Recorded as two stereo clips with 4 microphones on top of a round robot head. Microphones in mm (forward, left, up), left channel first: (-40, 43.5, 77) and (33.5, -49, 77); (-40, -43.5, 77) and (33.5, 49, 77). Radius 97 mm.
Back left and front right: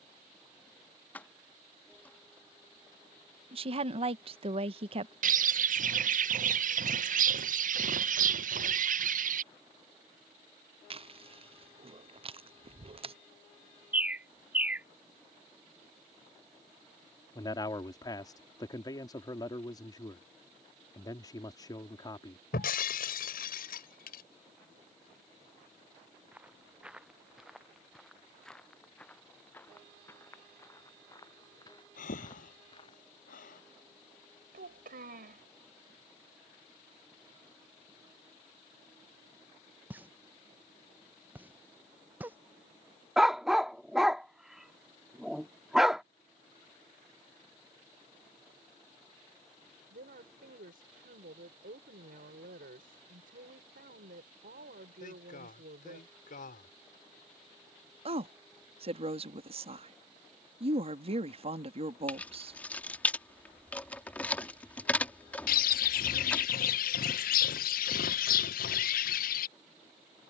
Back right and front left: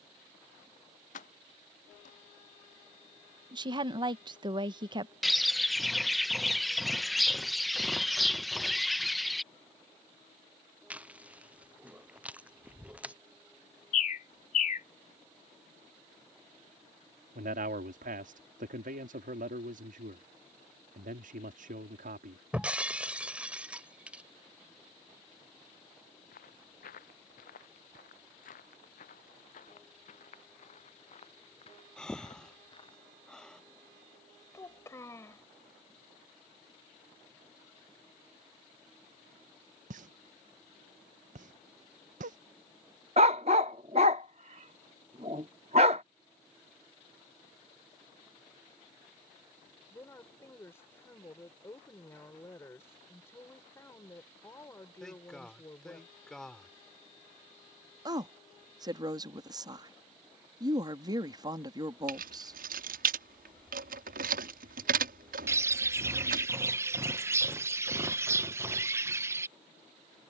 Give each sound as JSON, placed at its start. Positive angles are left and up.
{"t": 1.1, "sound": "keys jangling", "azimuth_deg": -155}
{"t": 3.5, "sound": "a woman speaking", "azimuth_deg": -5}
{"t": 5.2, "sound": "a bird", "azimuth_deg": -40}
{"t": 10.9, "sound": "chewing", "azimuth_deg": -25}
{"t": 13.9, "sound": "a bird", "azimuth_deg": -125}
{"t": 17.4, "sound": "a man speaking", "azimuth_deg": 65}
{"t": 22.5, "sound": "breaking glass", "azimuth_deg": 135}
{"t": 26.3, "sound": "footsteps", "azimuth_deg": -130}
{"t": 32.0, "sound": "breathing", "azimuth_deg": 145}
{"t": 34.5, "sound": "a child speaking", "azimuth_deg": -60}
{"t": 39.9, "sound": "a pop", "azimuth_deg": 25}
{"t": 43.2, "sound": "a dog barking", "azimuth_deg": 35}
{"t": 49.9, "sound": "a woman speaking", "azimuth_deg": -55}
{"t": 55.0, "sound": "a man speaking", "azimuth_deg": 145}
{"t": 58.0, "sound": "a woman speaking", "azimuth_deg": -10}
{"t": 62.1, "sound": "keys jangling", "azimuth_deg": 50}
{"t": 65.5, "sound": "a bird", "azimuth_deg": 120}